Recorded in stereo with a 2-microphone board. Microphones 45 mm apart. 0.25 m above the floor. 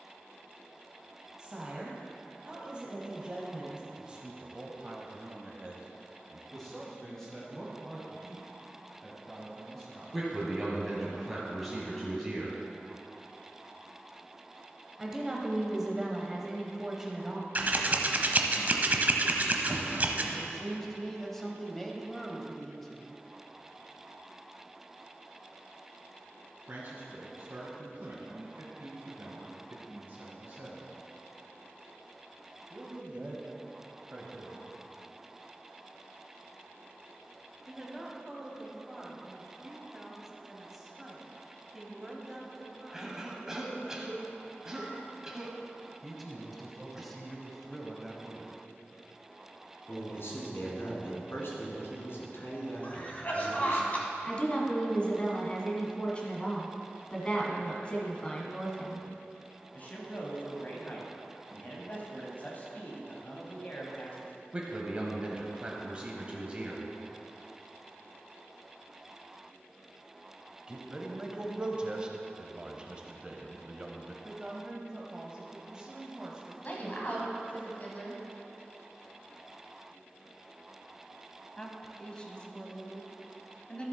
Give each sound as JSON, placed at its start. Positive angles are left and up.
{"t": 1.4, "sound": "a woman speaking", "side_deg": -25, "distance_m": 1.4}
{"t": 4.0, "sound": "a man speaking", "side_deg": -20, "distance_m": 1.0}
{"t": 6.5, "sound": "a man speaking", "side_deg": 10, "distance_m": 1.7}
{"t": 10.1, "sound": "a man speaking", "side_deg": 5, "distance_m": 2.0}
{"t": 15.0, "sound": "a woman speaking", "side_deg": -10, "distance_m": 1.0}
{"t": 17.6, "sound": "scissors", "side_deg": -40, "distance_m": 0.8}
{"t": 20.3, "sound": "a man speaking", "side_deg": 10, "distance_m": 1.0}
{"t": 26.7, "sound": "a man speaking", "side_deg": -40, "distance_m": 2.5}
{"t": 32.7, "sound": "a man speaking", "side_deg": -25, "distance_m": 1.4}
{"t": 37.7, "sound": "a woman speaking", "side_deg": -5, "distance_m": 1.5}
{"t": 42.9, "sound": "a cough", "side_deg": -10, "distance_m": 1.7}
{"t": 46.0, "sound": "a man speaking", "side_deg": 0, "distance_m": 1.0}
{"t": 49.9, "sound": "a man speaking", "side_deg": 60, "distance_m": 2.0}
{"t": 52.8, "sound": "a cough", "side_deg": 35, "distance_m": 1.9}
{"t": 54.2, "sound": "a woman speaking", "side_deg": 25, "distance_m": 1.7}
{"t": 59.7, "sound": "a man speaking", "side_deg": 40, "distance_m": 1.9}
{"t": 64.5, "sound": "a man speaking", "side_deg": -25, "distance_m": 1.2}
{"t": 70.7, "sound": "a man speaking", "side_deg": -20, "distance_m": 0.9}
{"t": 74.2, "sound": "a woman speaking", "side_deg": -15, "distance_m": 1.1}
{"t": 76.6, "sound": "a woman speaking", "side_deg": 40, "distance_m": 1.9}
{"t": 81.6, "sound": "a woman speaking", "side_deg": 20, "distance_m": 1.2}